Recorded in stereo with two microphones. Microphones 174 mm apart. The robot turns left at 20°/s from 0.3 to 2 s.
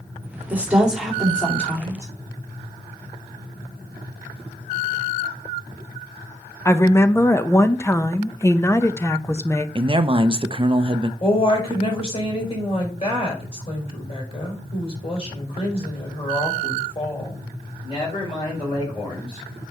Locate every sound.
0.5 s a woman speaking: 170° right, 2.5 m; by 2.1 s 160° left, 2.5 m
6.7 s a woman speaking: 15° left (ahead or behind), 0.6 m
9.8 s a man speaking: 30° right (ahead or behind), 0.6 m
11.2 s a woman speaking: 35° left (ahead or behind), 4 m
17.8 s a man speaking: 30° left (ahead or behind), 3 m